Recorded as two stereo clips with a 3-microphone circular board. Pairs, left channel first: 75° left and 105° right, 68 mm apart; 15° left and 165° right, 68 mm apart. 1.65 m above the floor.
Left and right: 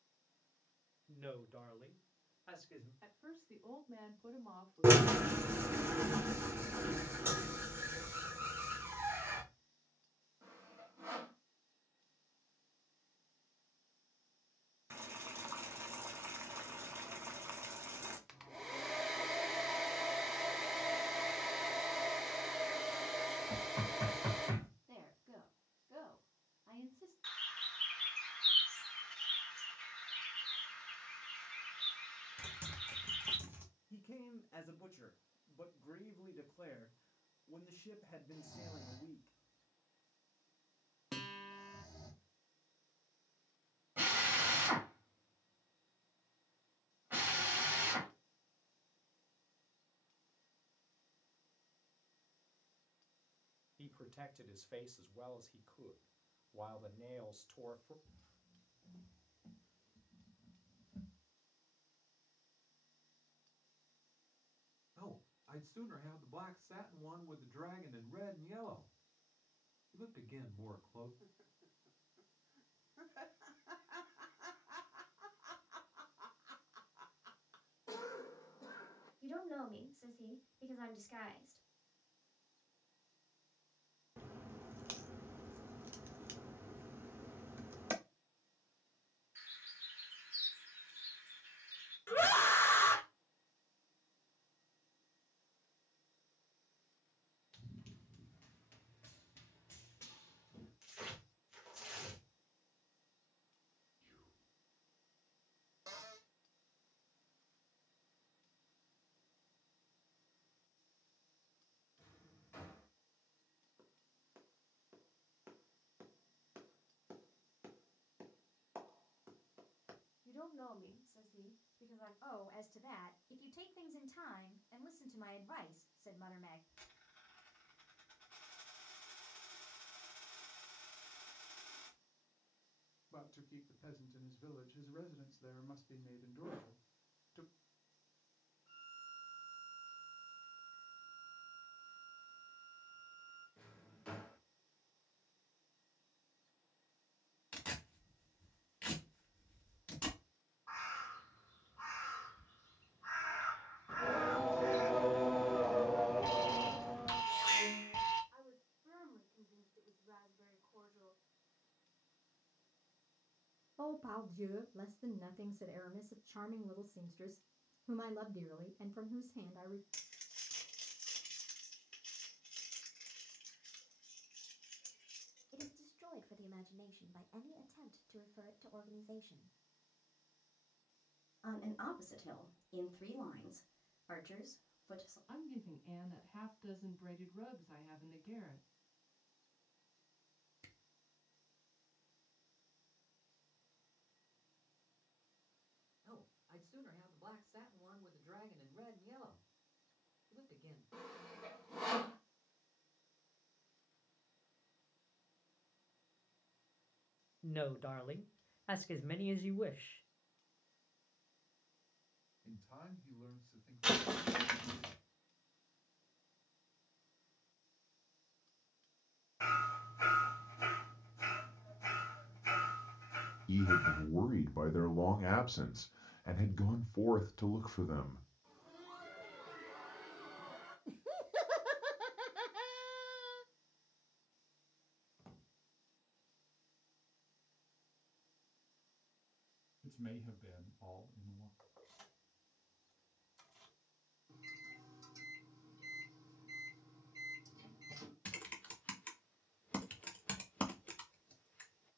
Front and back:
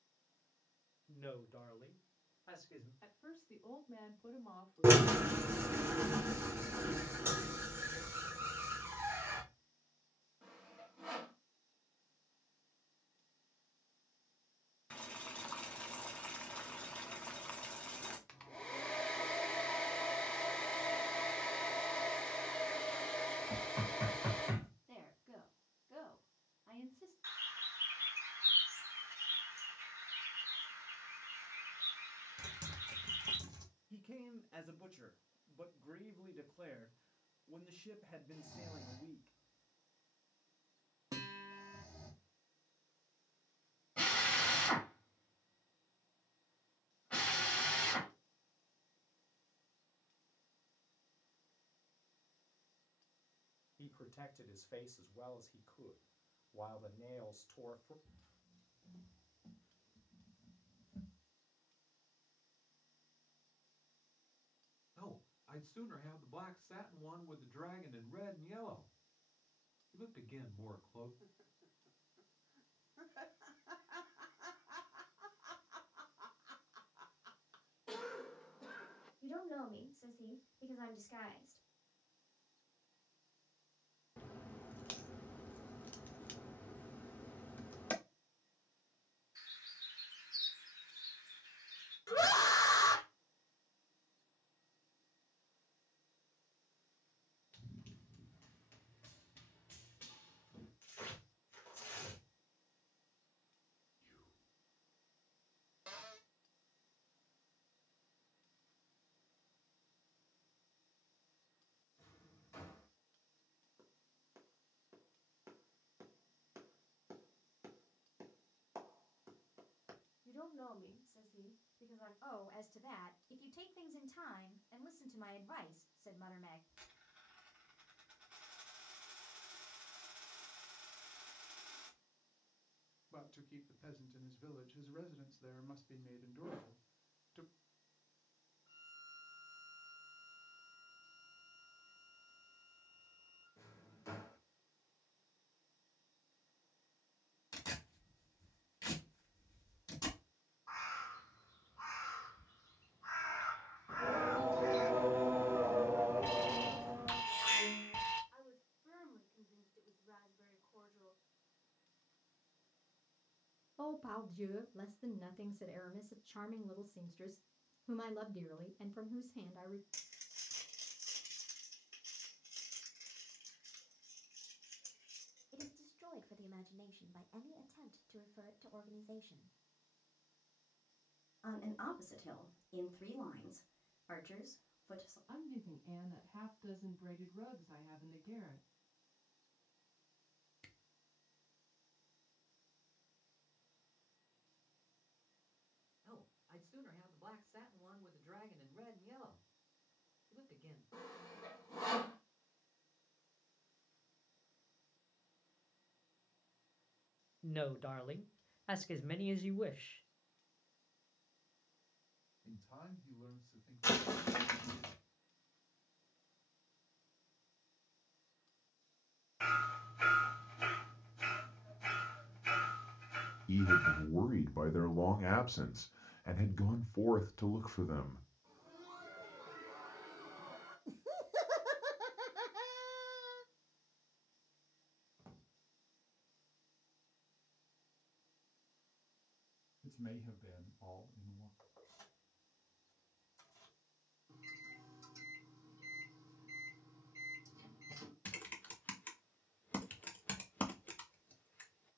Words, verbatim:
No, darling. Ask his. At first, the old man put him off with There, go, go. I insist. He came as a butcher, but gravely declared, when the ship had been sailing a week, He protected his face as well as he could, while the nails tore fr- Oh, I'd sooner have the black satin one with the dragon in red and yellow. He looked again more closely. You don't know me, says he, because I'm disguised. You don't know me, says he, because I'm... Oh, as to that, if you take things in time and listen to my advice, said Mother Mag... But to keep the peasant in his village, his residence there must be made endurable. To I was firmly convinced it was raspberry cordial. Oh, pardieu, less than nothing, said Aramis, a charming little seamstress, whom I love dearly, and from whose hand I... Re- It is destroyed for the imagination by any attempt to refer it to organization. On an opposite hill, in three lines, archers, foot... I'm giving Anne that half-dozen braided rugs I have in the garret. Oh, I'd sooner have the black satin one with the dragon in red and yellow. He looked again. No, darling. Ask as many as you wish. In time, he learns to think... He had been worried by their long absence, and had gone forth to look for them. It may have been all in one.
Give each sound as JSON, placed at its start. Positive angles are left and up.
{"t": 1.1, "sound": "a woman speaking", "azimuth_deg": -45, "distance_m": 0.7}
{"t": 3.0, "sound": "a woman speaking", "azimuth_deg": -45, "distance_m": 1.4}
{"t": 4.8, "sound": "a drill", "azimuth_deg": -135, "distance_m": 0.7}
{"t": 10.4, "sound": "sawing", "azimuth_deg": -90, "distance_m": 1.9}
{"t": 14.9, "sound": "boiling", "azimuth_deg": -55, "distance_m": 0.7}
{"t": 18.3, "sound": "a hair dryer", "azimuth_deg": -30, "distance_m": 0.6}
{"t": 23.5, "sound": "knocking", "azimuth_deg": -115, "distance_m": 1.6}
{"t": 24.9, "sound": "a woman speaking", "azimuth_deg": -80, "distance_m": 1.4}
{"t": 27.2, "sound": "a bird", "azimuth_deg": 155, "distance_m": 0.8}
{"t": 32.4, "sound": "typing on a keyboard", "azimuth_deg": -165, "distance_m": 0.8}
{"t": 33.9, "sound": "a man speaking", "azimuth_deg": 120, "distance_m": 0.8}
{"t": 38.3, "sound": "snoring", "azimuth_deg": 85, "distance_m": 1.1}
{"t": 41.1, "sound": "a guitar", "azimuth_deg": 160, "distance_m": 0.8}
{"t": 44.0, "sound": "a drill", "azimuth_deg": -55, "distance_m": 1.9}
{"t": 53.8, "sound": "a man speaking", "azimuth_deg": -25, "distance_m": 0.9}
{"t": 58.0, "sound": "footsteps", "azimuth_deg": 130, "distance_m": 2.0}
{"t": 65.0, "sound": "a man speaking", "azimuth_deg": -60, "distance_m": 1.3}
{"t": 71.2, "sound": "laughter", "azimuth_deg": -140, "distance_m": 1.2}
{"t": 77.9, "sound": "a cough", "azimuth_deg": 100, "distance_m": 0.6}
{"t": 79.2, "sound": "a woman speaking", "azimuth_deg": -15, "distance_m": 2.0}
{"t": 84.2, "sound": "a crack", "azimuth_deg": -45, "distance_m": 0.5}
{"t": 89.3, "sound": "a bird", "azimuth_deg": -160, "distance_m": 1.5}
{"t": 92.1, "sound": "a scream", "azimuth_deg": 25, "distance_m": 0.7}
{"t": 97.5, "sound": "running footsteps", "azimuth_deg": 0, "distance_m": 1.8}
{"t": 100.8, "sound": "tearing paper", "azimuth_deg": -30, "distance_m": 1.2}
{"t": 104.0, "sound": "whispering", "azimuth_deg": -40, "distance_m": 0.7}
{"t": 105.9, "sound": "a cupboard door", "azimuth_deg": -95, "distance_m": 0.7}
{"t": 112.0, "sound": "a drawer", "azimuth_deg": 30, "distance_m": 1.9}
{"t": 113.8, "sound": "a clap", "azimuth_deg": -145, "distance_m": 1.0}
{"t": 120.2, "sound": "a woman speaking", "azimuth_deg": 50, "distance_m": 1.4}
{"t": 122.2, "sound": "a woman speaking", "azimuth_deg": 45, "distance_m": 1.2}
{"t": 126.7, "sound": "a dropped coin", "azimuth_deg": 130, "distance_m": 1.3}
{"t": 133.1, "sound": "a man speaking", "azimuth_deg": 95, "distance_m": 1.1}
{"t": 136.4, "sound": "a thud", "azimuth_deg": -125, "distance_m": 1.1}
{"t": 138.7, "sound": "a violin", "azimuth_deg": 35, "distance_m": 1.7}
{"t": 143.6, "sound": "a drawer", "azimuth_deg": 5, "distance_m": 1.1}
{"t": 147.5, "sound": "tearing paper", "azimuth_deg": 5, "distance_m": 2.0}
{"t": 150.7, "sound": "a bird", "azimuth_deg": 25, "distance_m": 2.0}
{"t": 153.9, "sound": "singing", "azimuth_deg": 160, "distance_m": 0.5}
{"t": 156.2, "sound": "an alarm", "azimuth_deg": 65, "distance_m": 1.0}
{"t": 158.3, "sound": "a woman speaking", "azimuth_deg": -70, "distance_m": 1.5}
{"t": 163.8, "sound": "a woman speaking", "azimuth_deg": -75, "distance_m": 0.6}
{"t": 169.9, "sound": "crumpling", "azimuth_deg": 150, "distance_m": 1.2}
{"t": 175.5, "sound": "a woman speaking", "azimuth_deg": -130, "distance_m": 0.9}
{"t": 181.4, "sound": "a woman speaking", "azimuth_deg": 65, "distance_m": 1.4}
{"t": 185.3, "sound": "a woman speaking", "azimuth_deg": 170, "distance_m": 1.7}
{"t": 190.6, "sound": "a camera shutter", "azimuth_deg": -70, "distance_m": 0.7}
{"t": 196.0, "sound": "a man speaking", "azimuth_deg": -110, "distance_m": 1.4}
{"t": 200.9, "sound": "sawing", "azimuth_deg": -10, "distance_m": 1.9}
{"t": 207.4, "sound": "a woman speaking", "azimuth_deg": 70, "distance_m": 0.5}
{"t": 212.4, "sound": "a man speaking", "azimuth_deg": 5, "distance_m": 1.9}
{"t": 213.8, "sound": "an explosion", "azimuth_deg": -30, "distance_m": 0.6}
{"t": 219.4, "sound": "hammering", "azimuth_deg": 95, "distance_m": 1.6}
{"t": 223.5, "sound": "a man speaking", "azimuth_deg": 55, "distance_m": 0.5}
{"t": 228.4, "sound": "laughter", "azimuth_deg": 175, "distance_m": 1.9}
{"t": 230.9, "sound": "laughter", "azimuth_deg": -170, "distance_m": 0.5}
{"t": 235.2, "sound": "a drawer", "azimuth_deg": 170, "distance_m": 0.9}
{"t": 239.8, "sound": "a man speaking", "azimuth_deg": -10, "distance_m": 2.5}
{"t": 241.6, "sound": "keys jangling", "azimuth_deg": -15, "distance_m": 2.0}
{"t": 244.3, "sound": "a microwave", "azimuth_deg": -130, "distance_m": 1.0}
{"t": 248.2, "sound": "typing on a keyboard", "azimuth_deg": 40, "distance_m": 0.6}